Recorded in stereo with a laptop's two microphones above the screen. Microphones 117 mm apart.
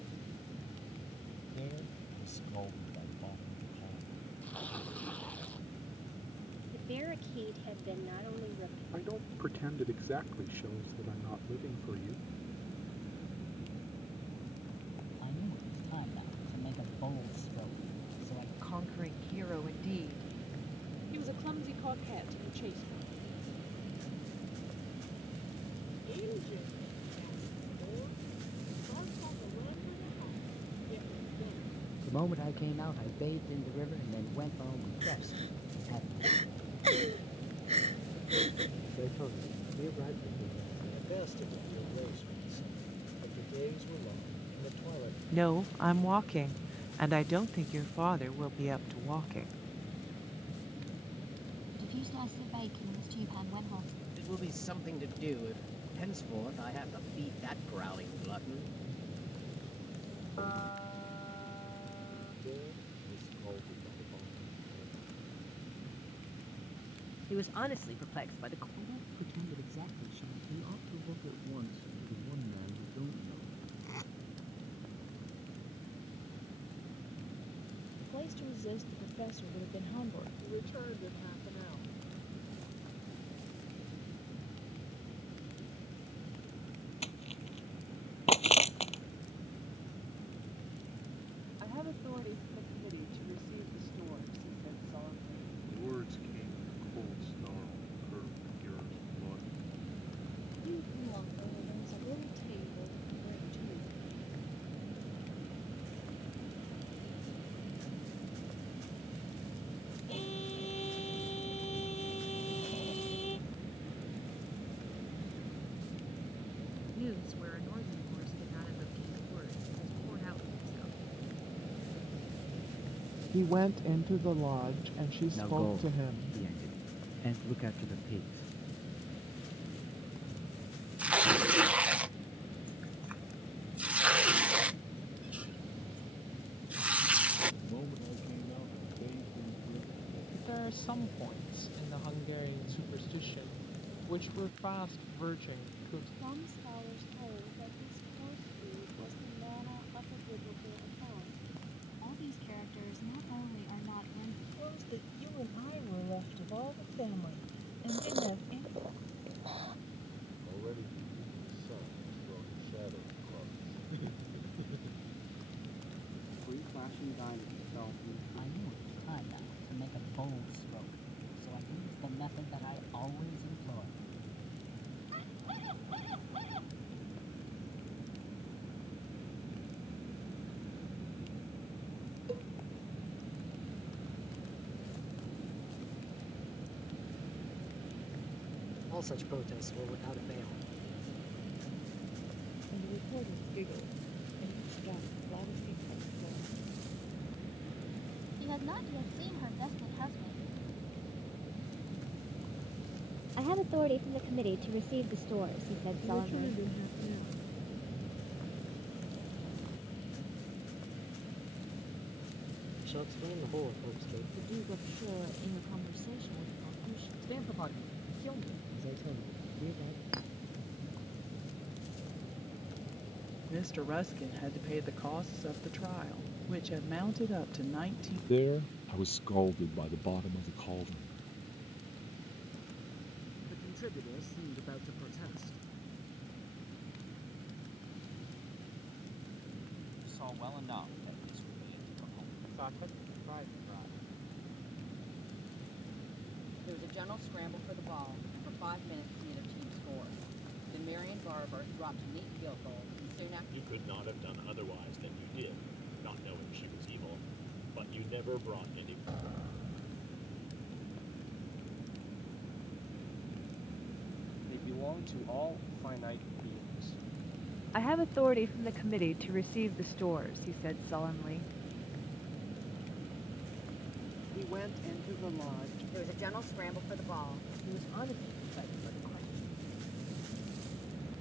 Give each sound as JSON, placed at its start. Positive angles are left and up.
{"t": 1.5, "sound": "a man speaking", "side_deg": 75}
{"t": 4.4, "sound": "tearing paper", "side_deg": 15}
{"t": 6.7, "sound": "a woman speaking", "side_deg": -85}
{"t": 8.9, "sound": "a man speaking", "side_deg": -20}
{"t": 15.2, "sound": "a man speaking", "side_deg": 65}
{"t": 18.6, "sound": "a woman speaking", "side_deg": -10}
{"t": 21.1, "sound": "a woman speaking", "side_deg": -75}
{"t": 26.1, "sound": "a woman speaking", "side_deg": 75}
{"t": 32.1, "sound": "a man speaking", "side_deg": 25}
{"t": 35.0, "sound": "crying", "side_deg": -65}
{"t": 38.8, "sound": "a man speaking", "side_deg": 15}
{"t": 40.9, "sound": "a man speaking", "side_deg": 80}
{"t": 45.3, "sound": "a woman speaking", "side_deg": -5}
{"t": 51.7, "sound": "a woman speaking", "side_deg": -45}
{"t": 54.1, "sound": "a man speaking", "side_deg": 5}
{"t": 60.4, "sound": "a piano", "side_deg": 50}
{"t": 62.4, "sound": "a man speaking", "side_deg": -30}
{"t": 67.3, "sound": "a man speaking", "side_deg": 15}
{"t": 68.8, "sound": "a man speaking", "side_deg": -70}
{"t": 70.5, "sound": "a man speaking", "side_deg": -55}
{"t": 73.8, "sound": "tape being pulled", "side_deg": 30}
{"t": 78.0, "sound": "a woman speaking", "side_deg": 65}
{"t": 80.4, "sound": "a woman speaking", "side_deg": 50}
{"t": 87.0, "sound": "crushing", "side_deg": 65}
{"t": 91.6, "sound": "a woman speaking", "side_deg": -40}
{"t": 95.7, "sound": "a man speaking", "side_deg": -5}
{"t": 100.6, "sound": "a woman speaking", "side_deg": 70}
{"t": 110.1, "sound": "a violin", "side_deg": 70}
{"t": 117.0, "sound": "a woman speaking", "side_deg": -10}
{"t": 123.3, "sound": "a woman speaking", "side_deg": -40}
{"t": 125.3, "sound": "a man speaking", "side_deg": 20}
{"t": 131.0, "sound": "tearing paper", "side_deg": -10}
{"t": 137.6, "sound": "a man speaking", "side_deg": 65}
{"t": 140.3, "sound": "a woman speaking", "side_deg": 45}
{"t": 146.2, "sound": "a woman speaking", "side_deg": -55}
{"t": 152.0, "sound": "a woman speaking", "side_deg": 85}
{"t": 154.5, "sound": "a woman speaking", "side_deg": 65}
{"t": 157.9, "sound": "a gasp", "side_deg": -55}
{"t": 160.4, "sound": "a man speaking", "side_deg": -40}
{"t": 163.9, "sound": "laughter", "side_deg": -85}
{"t": 166.5, "sound": "a man speaking", "side_deg": 65}
{"t": 168.3, "sound": "a man speaking", "side_deg": 50}
{"t": 175.1, "sound": "a scream", "side_deg": -60}
{"t": 182.3, "sound": "a cowbell", "side_deg": -50}
{"t": 188.9, "sound": "a man speaking", "side_deg": 5}
{"t": 192.7, "sound": "a woman speaking", "side_deg": 65}
{"t": 198.4, "sound": "a woman speaking", "side_deg": -40}
{"t": 203.4, "sound": "a woman speaking", "side_deg": -50}
{"t": 206.0, "sound": "a woman speaking", "side_deg": 85}
{"t": 212.8, "sound": "a man speaking", "side_deg": -80}
{"t": 214.3, "sound": "a woman speaking", "side_deg": -50}
{"t": 217.2, "sound": "a man speaking", "side_deg": 35}
{"t": 218.7, "sound": "a man speaking", "side_deg": -70}
{"t": 220.1, "sound": "a clink", "side_deg": -25}
{"t": 223.5, "sound": "a woman speaking", "side_deg": -5}
{"t": 228.3, "sound": "a man speaking", "side_deg": 55}
{"t": 233.5, "sound": "a man speaking", "side_deg": 35}
{"t": 240.0, "sound": "a man speaking", "side_deg": -45}
{"t": 242.5, "sound": "a man speaking", "side_deg": -65}
{"t": 246.7, "sound": "a woman speaking", "side_deg": -45}
{"t": 253.5, "sound": "a man speaking", "side_deg": -60}
{"t": 259.1, "sound": "an explosion", "side_deg": -40}
{"t": 264.5, "sound": "a man speaking", "side_deg": 40}
{"t": 267.7, "sound": "a woman speaking", "side_deg": 15}
{"t": 274.3, "sound": "a woman speaking", "side_deg": 0}
{"t": 275.9, "sound": "a woman speaking", "side_deg": 25}
{"t": 277.7, "sound": "a man speaking", "side_deg": 40}